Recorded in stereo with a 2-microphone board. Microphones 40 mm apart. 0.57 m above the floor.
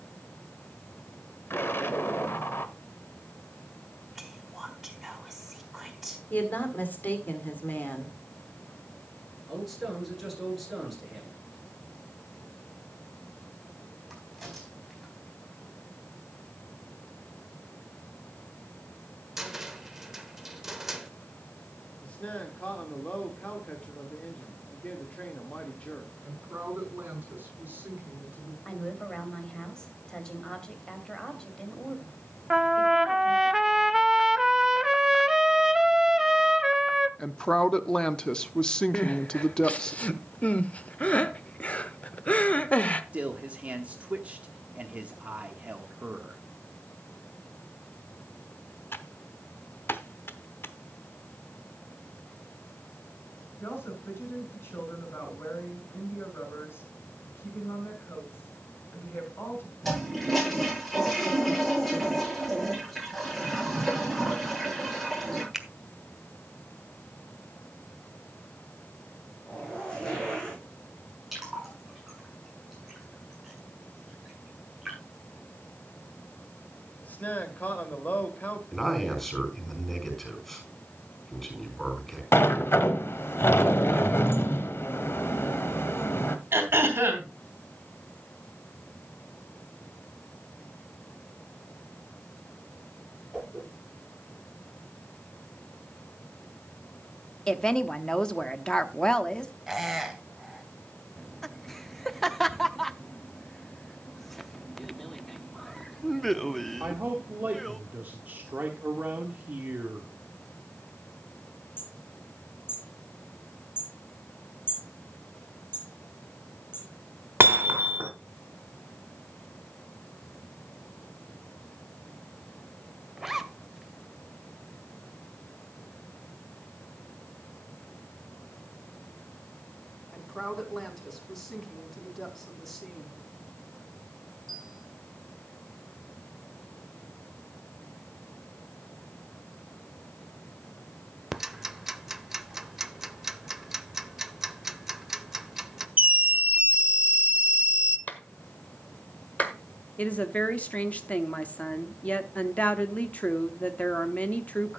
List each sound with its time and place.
1.5 s an explosion: 70° left (ahead or behind), 0.9 m
4.2 s whispering: 5° left (ahead or behind), 3.5 m
6.3 s a woman speaking: 50° left (ahead or behind), 1.9 m
9.5 s a man speaking: centre (ahead or behind), 9.5 m
14.1 s a crack: centre (ahead or behind), 5 m
19.4 s a cupboard door: 10° right (ahead or behind), 1.4 m
22.0 s a man speaking: 35° left (ahead or behind), 1.5 m
26.2 s a woman speaking: 50° right (ahead or behind), 6 m
28.6 s a woman speaking: 20° left (ahead or behind), 2.5 m
32.5 s a trumpet: 10° right (ahead or behind), 0.6 m
37.2 s a woman speaking: 20° left (ahead or behind), 0.7 m
38.9 s crying: 35° left (ahead or behind), 0.7 m
43.1 s a man speaking: 30° right (ahead or behind), 1.2 m
48.9 s typing on a keyboard: 70° left (ahead or behind), 0.8 m
53.6 s a woman speaking: 70° left (ahead or behind), 5.5 m
59.8 s a toilet flushing: 5° left (ahead or behind), 9 m
65.5 s a finger snap: 10° right (ahead or behind), 1.3 m
69.5 s a zipper: 20° left (ahead or behind), 5.5 m
71.3 s a splash: 5° right (ahead or behind), 6.5 m
77.0 s a man speaking: 45° left (ahead or behind), 2.5 m
78.7 s a man speaking: 10° left (ahead or behind), 5 m
82.3 s a sliding door: 75° left (ahead or behind), 1.0 m
86.5 s throat clearing: 80° right, 3 m
93.3 s a whoosh: 5° right (ahead or behind), 6 m
97.5 s a woman speaking: 20° left (ahead or behind), 0.9 m
99.7 s a squeak: 5° right (ahead or behind), 1.9 m
101.2 s laughter: 10° left (ahead or behind), 0.7 m
106.8 s a man speaking: 45° right (ahead or behind), 1.3 m
111.8 s hammering: 55° left (ahead or behind), 5 m
117.4 s hammering: 75° right (ahead or behind), 2.5 m
123.2 s a zipper: 10° right (ahead or behind), 1.0 m
130.1 s a woman speaking: 10° left (ahead or behind), 3.5 m
134.5 s a bell: 5° left (ahead or behind), 4 m
141.3 s ticking: 10° right (ahead or behind), 0.6 m
146.0 s a scream: 35° right (ahead or behind), 1.3 m
148.1 s a clap: 45° left (ahead or behind), 1.3 m
150.0 s a woman speaking: 40° left (ahead or behind), 0.9 m